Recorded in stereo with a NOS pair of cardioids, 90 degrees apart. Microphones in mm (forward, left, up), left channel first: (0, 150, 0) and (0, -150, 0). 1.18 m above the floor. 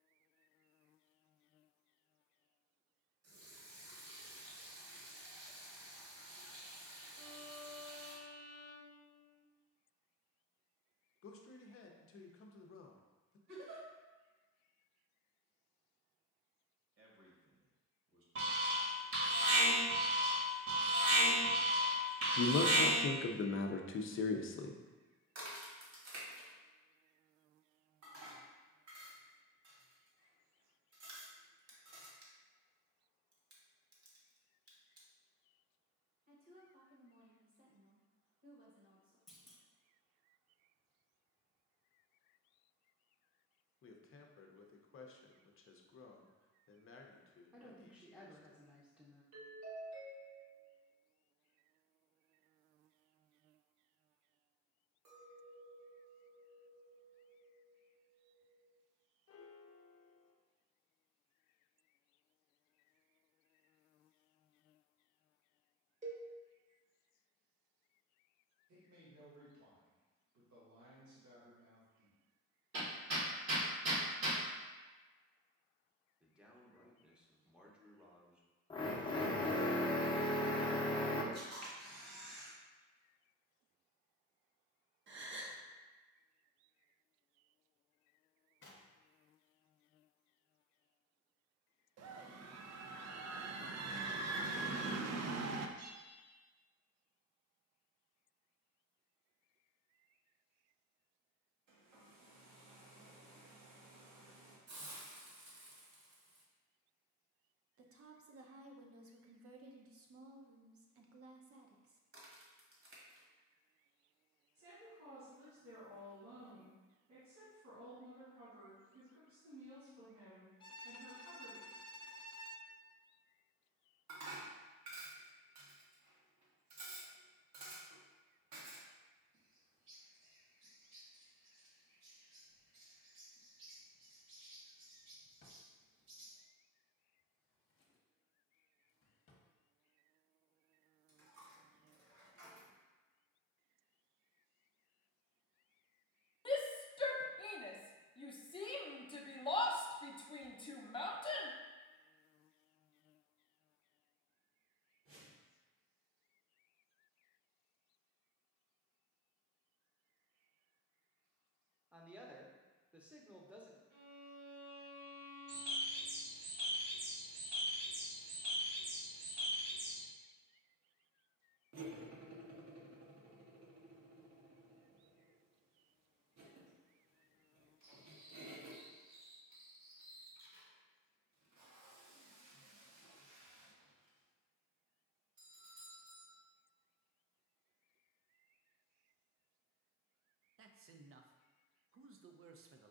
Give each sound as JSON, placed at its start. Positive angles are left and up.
{"t": 3.2, "sound": "a running tap", "azimuth_deg": -50, "distance_m": 1.3}
{"t": 7.2, "sound": "a violin", "azimuth_deg": -45, "distance_m": 0.8}
{"t": 11.2, "sound": "a man speaking", "azimuth_deg": 50, "distance_m": 0.6}
{"t": 13.5, "sound": "a giggle", "azimuth_deg": -65, "distance_m": 1.6}
{"t": 17.0, "sound": "a man speaking", "azimuth_deg": -50, "distance_m": 1.3}
{"t": 18.4, "sound": "an alarm", "azimuth_deg": -70, "distance_m": 1.8}
{"t": 22.4, "sound": "a man speaking", "azimuth_deg": 40, "distance_m": 0.5}
{"t": 25.4, "sound": "a crack", "azimuth_deg": -60, "distance_m": 1.7}
{"t": 28.0, "sound": "dishes clattering", "azimuth_deg": -70, "distance_m": 1.5}
{"t": 31.1, "sound": "a crack", "azimuth_deg": -50, "distance_m": 1.2}
{"t": 36.3, "sound": "a woman speaking", "azimuth_deg": -45, "distance_m": 1.2}
{"t": 39.3, "sound": "a clunk", "azimuth_deg": 0, "distance_m": 1.0}
{"t": 43.8, "sound": "a man speaking", "azimuth_deg": 45, "distance_m": 0.7}
{"t": 47.5, "sound": "a woman speaking", "azimuth_deg": -5, "distance_m": 0.8}
{"t": 49.3, "sound": "a doorbell", "azimuth_deg": -65, "distance_m": 1.6}
{"t": 55.0, "sound": "a clink", "azimuth_deg": -65, "distance_m": 1.7}
{"t": 59.3, "sound": "a piano", "azimuth_deg": 50, "distance_m": 0.6}
{"t": 66.0, "sound": "a cowbell", "azimuth_deg": -25, "distance_m": 1.0}
{"t": 68.7, "sound": "a man speaking", "azimuth_deg": -70, "distance_m": 1.7}
{"t": 72.7, "sound": "hammering", "azimuth_deg": -65, "distance_m": 1.5}
{"t": 76.2, "sound": "a man speaking", "azimuth_deg": -5, "distance_m": 0.8}
{"t": 78.7, "sound": "a drill", "azimuth_deg": 15, "distance_m": 0.8}
{"t": 81.3, "sound": "a camera shutter", "azimuth_deg": -60, "distance_m": 1.9}
{"t": 85.1, "sound": "a gasp", "azimuth_deg": -40, "distance_m": 0.7}
{"t": 88.6, "sound": "knocking", "azimuth_deg": 40, "distance_m": 0.8}
{"t": 92.0, "sound": "a scream", "azimuth_deg": -60, "distance_m": 0.6}
{"t": 95.8, "sound": "a bell", "azimuth_deg": -55, "distance_m": 1.4}
{"t": 101.7, "sound": "a hair dryer", "azimuth_deg": -70, "distance_m": 1.0}
{"t": 104.7, "sound": "a hiss", "azimuth_deg": -55, "distance_m": 1.3}
{"t": 107.8, "sound": "a woman speaking", "azimuth_deg": -50, "distance_m": 0.8}
{"t": 112.1, "sound": "a crack", "azimuth_deg": -45, "distance_m": 1.3}
{"t": 114.5, "sound": "a woman speaking", "azimuth_deg": -60, "distance_m": 1.9}
{"t": 120.6, "sound": "a violin", "azimuth_deg": 15, "distance_m": 0.5}
{"t": 124.1, "sound": "dishes clattering", "azimuth_deg": -65, "distance_m": 1.0}
{"t": 129.3, "sound": "a bird", "azimuth_deg": -60, "distance_m": 1.6}
{"t": 135.4, "sound": "a drawer", "azimuth_deg": 45, "distance_m": 0.9}
{"t": 141.1, "sound": "a dropped coin", "azimuth_deg": -55, "distance_m": 1.7}
{"t": 146.4, "sound": "a shout", "azimuth_deg": 15, "distance_m": 0.7}
{"t": 155.1, "sound": "a whoosh", "azimuth_deg": -45, "distance_m": 1.0}
{"t": 161.9, "sound": "a woman speaking", "azimuth_deg": -5, "distance_m": 0.8}
{"t": 163.9, "sound": "a violin", "azimuth_deg": -65, "distance_m": 1.2}
{"t": 165.5, "sound": "a bird", "azimuth_deg": -65, "distance_m": 1.9}
{"t": 171.7, "sound": "cutlery clinking", "azimuth_deg": -60, "distance_m": 1.0}
{"t": 177.8, "sound": "cutlery clinking", "azimuth_deg": -45, "distance_m": 1.3}
{"t": 181.3, "sound": "tape being pulled", "azimuth_deg": -65, "distance_m": 1.1}
{"t": 185.4, "sound": "a doorbell", "azimuth_deg": -70, "distance_m": 1.4}
{"t": 190.6, "sound": "a man speaking", "azimuth_deg": -45, "distance_m": 0.5}